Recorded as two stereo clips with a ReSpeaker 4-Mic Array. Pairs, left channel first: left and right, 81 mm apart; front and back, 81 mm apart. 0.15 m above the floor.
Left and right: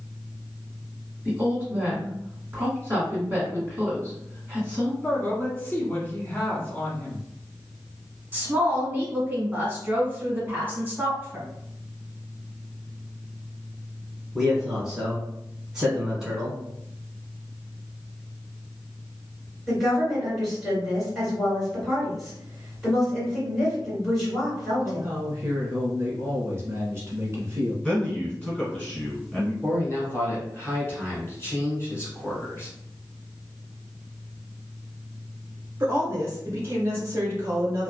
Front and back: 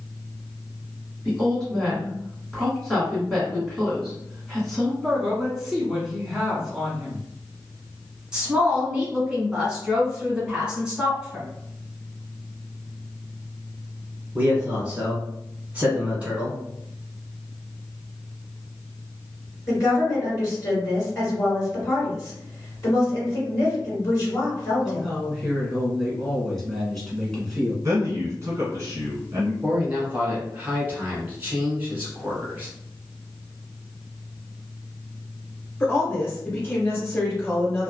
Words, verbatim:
The old man, propped up in bed with pillows, had some... Margot, let's see what he has on him. Small, neat-looking bus drove through the pass and stopped for me. We have thought so, said the Mud Turtle. The government understood this as well as the parties. The most insignificant bourgeois felt it. Somehow, here at home, they always managed to make him feel. Then the youth took up the shoe and... Ori now thought it high time to change his quarters. For all this, it became necessary to call another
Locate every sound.
1.2 s a woman speaking: 70° right, 1.7 m
5.0 s a man speaking: 95° left, 1.1 m
8.3 s a woman speaking: 120° right, 1.1 m
14.3 s a man speaking: 160° right, 1.2 m
19.7 s a woman speaking: 10° left, 1.9 m
24.8 s a man speaking: 85° right, 1.1 m
27.8 s a man speaking: 165° left, 1.5 m
29.6 s a man speaking: 130° left, 1.3 m
35.8 s a woman speaking: 45° right, 1.3 m